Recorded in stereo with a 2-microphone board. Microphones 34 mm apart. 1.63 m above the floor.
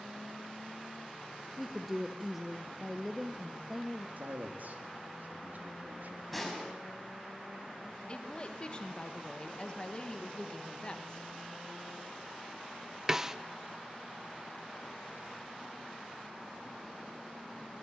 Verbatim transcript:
We could do it easily by living in plainer Fridays. A polite fiction, by the way, as my lady was losing her bets.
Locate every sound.
1.6 s a woman speaking: 5° right (ahead or behind), 0.9 m
4.2 s a man speaking: 60° right (ahead or behind), 2.5 m
6.3 s a snare drum: centre (ahead or behind), 4.5 m
8.1 s a woman speaking: 35° left (ahead or behind), 1.3 m
13.1 s a snare drum: 15° right (ahead or behind), 0.7 m